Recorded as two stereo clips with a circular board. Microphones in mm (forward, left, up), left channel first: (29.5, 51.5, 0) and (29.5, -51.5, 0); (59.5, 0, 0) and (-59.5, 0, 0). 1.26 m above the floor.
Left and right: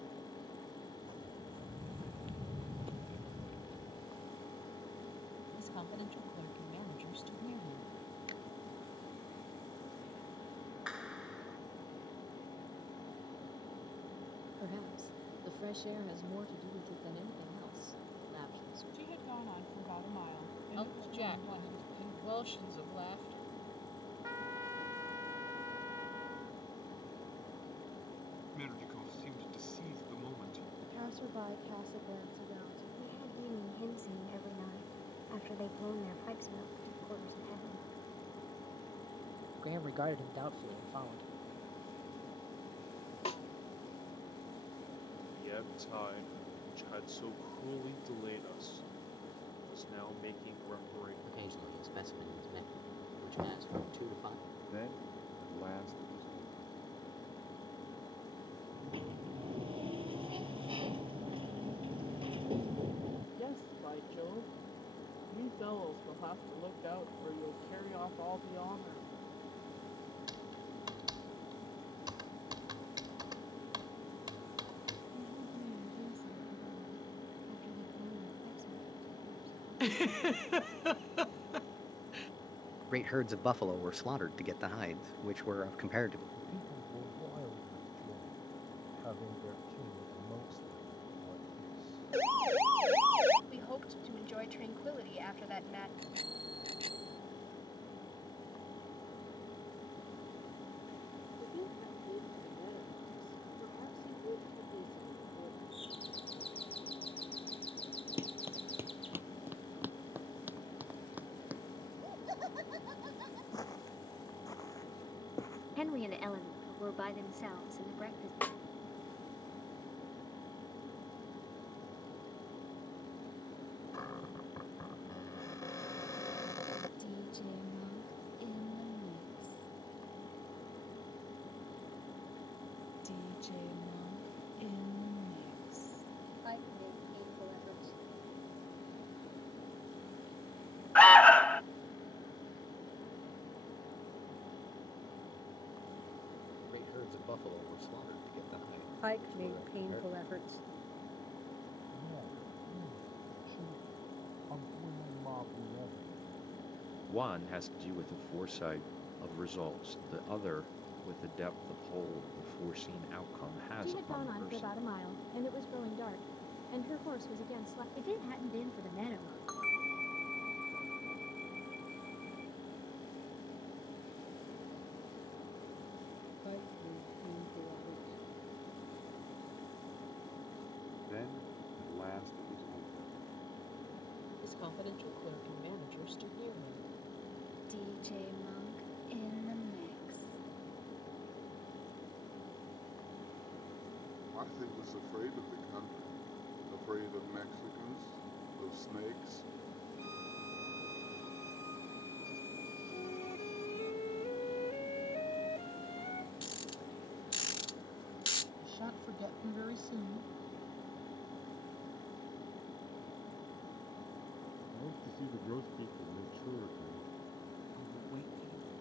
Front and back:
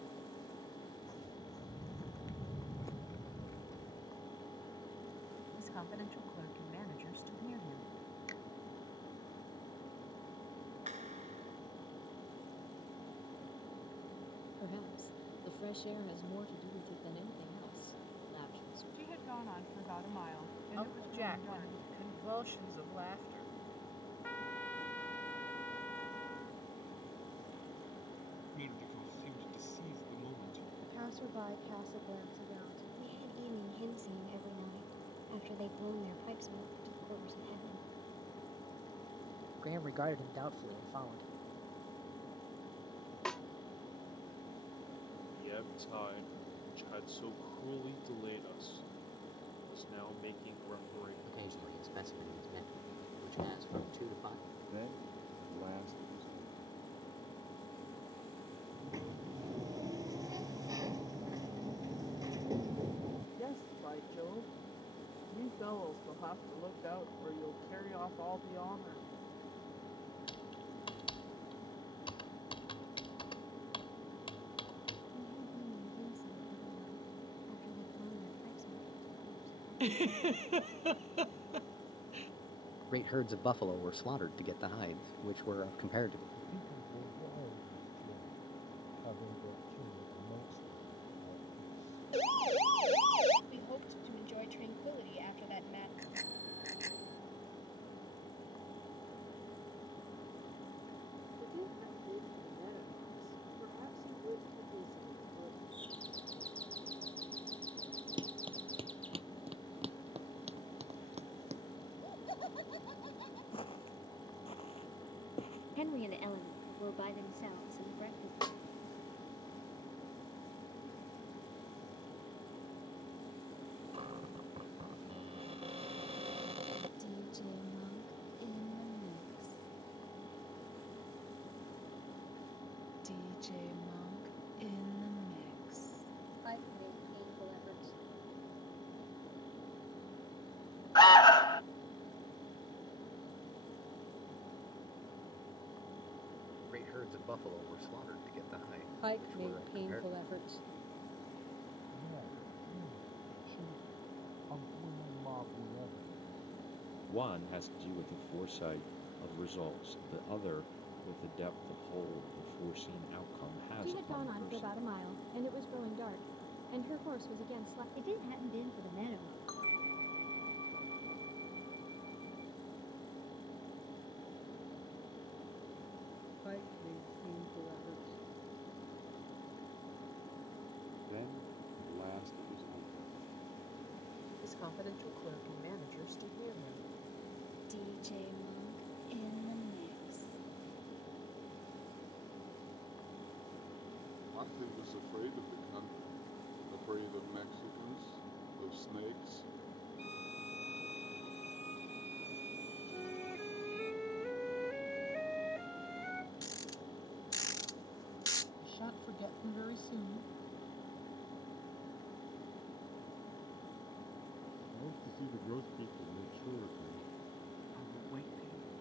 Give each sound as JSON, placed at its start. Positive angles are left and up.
{"t": 1.0, "sound": "footsteps", "azimuth_deg": -55}
{"t": 5.6, "sound": "a woman speaking", "azimuth_deg": 70}
{"t": 8.3, "sound": "a finger snap", "azimuth_deg": -60}
{"t": 10.9, "sound": "a clap", "azimuth_deg": -170}
{"t": 14.6, "sound": "a woman speaking", "azimuth_deg": -45}
{"t": 18.9, "sound": "a woman speaking", "azimuth_deg": 75}
{"t": 20.8, "sound": "a woman speaking", "azimuth_deg": 110}
{"t": 24.2, "sound": "a trumpet", "azimuth_deg": -65}
{"t": 28.6, "sound": "a man speaking", "azimuth_deg": 5}
{"t": 30.8, "sound": "a woman speaking", "azimuth_deg": -130}
{"t": 33.0, "sound": "a woman speaking", "azimuth_deg": 155}
{"t": 39.6, "sound": "a man speaking", "azimuth_deg": -125}
{"t": 43.2, "sound": "a snare drum", "azimuth_deg": 85}
{"t": 45.3, "sound": "a man speaking", "azimuth_deg": 45}
{"t": 51.2, "sound": "a man speaking", "azimuth_deg": -130}
{"t": 53.4, "sound": "knocking", "azimuth_deg": -25}
{"t": 54.7, "sound": "a man speaking", "azimuth_deg": 145}
{"t": 58.7, "sound": "a sliding door", "azimuth_deg": -120}
{"t": 63.4, "sound": "a woman speaking", "azimuth_deg": 60}
{"t": 70.3, "sound": "typing on a keyboard", "azimuth_deg": -45}
{"t": 75.1, "sound": "a woman speaking", "azimuth_deg": -65}
{"t": 79.8, "sound": "a giggle", "azimuth_deg": 180}
{"t": 82.9, "sound": "a man speaking", "azimuth_deg": -5}
{"t": 86.3, "sound": "a man speaking", "azimuth_deg": -5}
{"t": 92.1, "sound": "a siren", "azimuth_deg": -25}
{"t": 93.5, "sound": "a woman speaking", "azimuth_deg": 10}
{"t": 96.0, "sound": "a bicycle bell", "azimuth_deg": -115}
{"t": 101.4, "sound": "a woman speaking", "azimuth_deg": 125}
{"t": 105.7, "sound": "a doorbell", "azimuth_deg": 80}
{"t": 108.2, "sound": "running footsteps", "azimuth_deg": -145}
{"t": 111.8, "sound": "laughter", "azimuth_deg": -40}
{"t": 113.5, "sound": "footsteps", "azimuth_deg": 40}
{"t": 115.8, "sound": "a woman speaking", "azimuth_deg": 5}
{"t": 118.4, "sound": "a snare drum", "azimuth_deg": 25}
{"t": 123.9, "sound": "a cupboard door", "azimuth_deg": 145}
{"t": 127.0, "sound": "a woman speaking", "azimuth_deg": 55}
{"t": 133.0, "sound": "a woman speaking", "azimuth_deg": 90}
{"t": 136.4, "sound": "a woman speaking", "azimuth_deg": -130}
{"t": 140.9, "sound": "an alarm", "azimuth_deg": 20}
{"t": 146.7, "sound": "a man speaking", "azimuth_deg": 100}
{"t": 149.0, "sound": "a woman speaking", "azimuth_deg": -150}
{"t": 151.9, "sound": "a man speaking", "azimuth_deg": -130}
{"t": 157.1, "sound": "a man speaking", "azimuth_deg": 10}
{"t": 163.8, "sound": "a woman speaking", "azimuth_deg": 135}
{"t": 167.9, "sound": "a woman speaking", "azimuth_deg": 170}
{"t": 169.5, "sound": "a bell", "azimuth_deg": 0}
{"t": 176.4, "sound": "a woman speaking", "azimuth_deg": 85}
{"t": 181.1, "sound": "a man speaking", "azimuth_deg": 155}
{"t": 184.4, "sound": "a woman speaking", "azimuth_deg": 60}
{"t": 187.7, "sound": "a woman speaking", "azimuth_deg": 15}
{"t": 194.3, "sound": "a man speaking", "azimuth_deg": -140}
{"t": 200.0, "sound": "a violin", "azimuth_deg": -25}
{"t": 202.9, "sound": "a flute", "azimuth_deg": 90}
{"t": 206.4, "sound": "a rattle", "azimuth_deg": 55}
{"t": 208.6, "sound": "a woman speaking", "azimuth_deg": -45}
{"t": 214.7, "sound": "a man speaking", "azimuth_deg": 45}
{"t": 217.7, "sound": "a man speaking", "azimuth_deg": 75}